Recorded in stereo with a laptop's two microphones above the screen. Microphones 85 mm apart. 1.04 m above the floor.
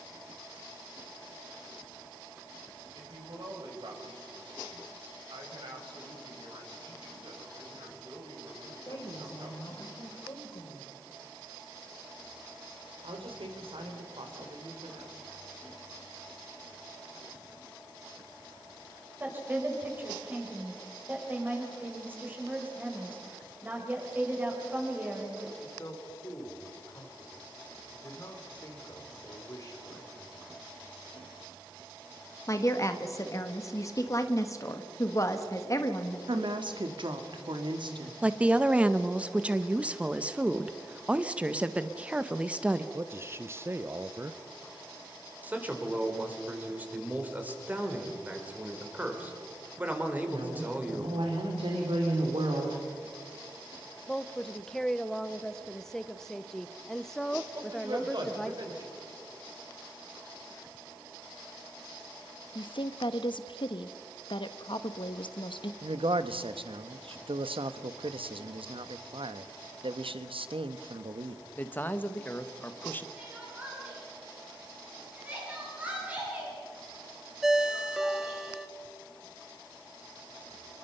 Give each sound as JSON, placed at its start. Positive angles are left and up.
{"t": 3.0, "sound": "a woman speaking", "side_deg": -65, "distance_m": 5.5}
{"t": 8.8, "sound": "a woman speaking", "side_deg": 45, "distance_m": 4.5}
{"t": 13.0, "sound": "a woman speaking", "side_deg": -85, "distance_m": 3.0}
{"t": 19.2, "sound": "a woman speaking", "side_deg": -20, "distance_m": 6.0}
{"t": 25.6, "sound": "a man speaking", "side_deg": 35, "distance_m": 3.5}
{"t": 32.5, "sound": "a woman speaking", "side_deg": 35, "distance_m": 1.5}
{"t": 36.3, "sound": "a woman speaking", "side_deg": -60, "distance_m": 2.0}
{"t": 38.2, "sound": "a woman speaking", "side_deg": -15, "distance_m": 0.6}
{"t": 42.9, "sound": "a man speaking", "side_deg": -25, "distance_m": 0.8}
{"t": 45.4, "sound": "a man speaking", "side_deg": -20, "distance_m": 4.5}
{"t": 50.3, "sound": "a woman speaking", "side_deg": -75, "distance_m": 3.0}
{"t": 54.1, "sound": "a woman speaking", "side_deg": 5, "distance_m": 0.7}
{"t": 57.5, "sound": "a man speaking", "side_deg": -55, "distance_m": 4.5}
{"t": 62.5, "sound": "a woman speaking", "side_deg": 65, "distance_m": 1.2}
{"t": 65.8, "sound": "a man speaking", "side_deg": -80, "distance_m": 1.0}
{"t": 71.6, "sound": "a man speaking", "side_deg": 20, "distance_m": 0.9}
{"t": 73.2, "sound": "crying", "side_deg": -20, "distance_m": 8.0}
{"t": 77.4, "sound": "a ringtone", "side_deg": -5, "distance_m": 1.2}